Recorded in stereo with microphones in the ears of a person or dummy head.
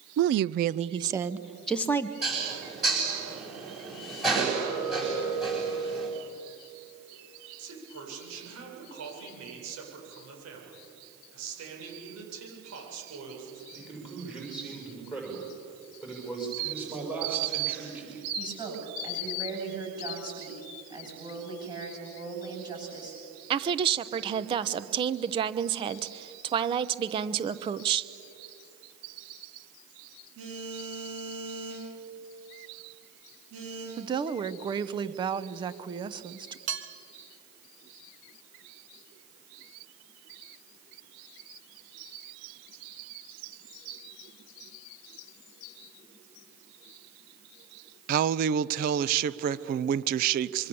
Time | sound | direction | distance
0.2 | a woman speaking | 65° right (ahead or behind) | 0.6 m
2.2 | dishes clattering | centre (ahead or behind) | 8 m
7.6 | a man speaking | 85° right | 7.5 m
13.7 | a man speaking | 5° right (ahead or behind) | 6 m
16.6 | a man speaking | 10° right (ahead or behind) | 5.5 m
18.4 | a woman speaking | 25° right (ahead or behind) | 9 m
23.5 | a woman speaking | 25° right (ahead or behind) | 0.9 m
30.4 | a phone buzzing | 75° right (ahead or behind) | 10 m
34.0 | a woman speaking | 30° right (ahead or behind) | 0.9 m
36.7 | dishes clattering | 45° right (ahead or behind) | 1.5 m
48.1 | a man speaking | 50° right (ahead or behind) | 0.8 m